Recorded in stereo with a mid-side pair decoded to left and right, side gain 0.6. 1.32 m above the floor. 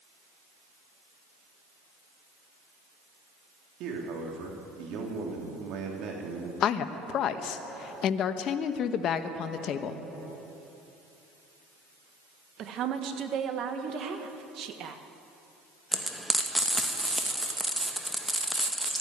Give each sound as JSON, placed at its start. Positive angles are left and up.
{"t": 3.8, "sound": "a man speaking", "azimuth_deg": -65, "distance_m": 3.0}
{"t": 6.6, "sound": "a woman speaking", "azimuth_deg": 50, "distance_m": 1.0}
{"t": 12.6, "sound": "a woman speaking", "azimuth_deg": -50, "distance_m": 1.6}
{"t": 15.9, "sound": "frying", "azimuth_deg": -5, "distance_m": 1.7}